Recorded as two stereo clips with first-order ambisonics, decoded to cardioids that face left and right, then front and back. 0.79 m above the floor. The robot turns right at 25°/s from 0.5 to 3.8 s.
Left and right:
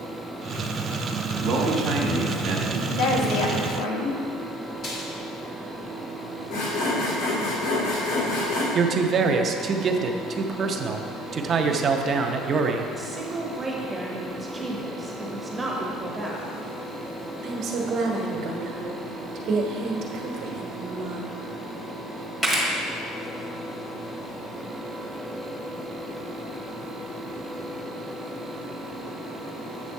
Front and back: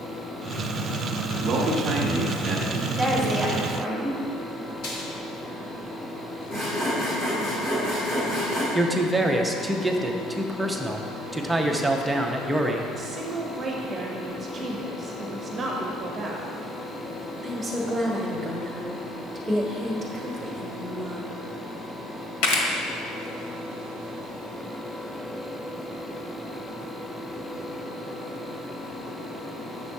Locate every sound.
1.4 s a man speaking: 135° right, 1.4 m; by 2.8 s 100° right, 1.4 m
2.9 s a woman speaking: 75° left, 1.6 m; by 4.2 s 100° left, 1.6 m
4.8 s a splash: 30° left, 2 m
6.5 s sawing: 70° left, 2.5 m
8.8 s a man speaking: 105° right, 0.5 m
13.0 s a woman speaking: 150° right, 1.0 m
17.4 s a woman speaking: 95° right, 1.3 m
22.4 s a camera shutter: 5° left, 1.3 m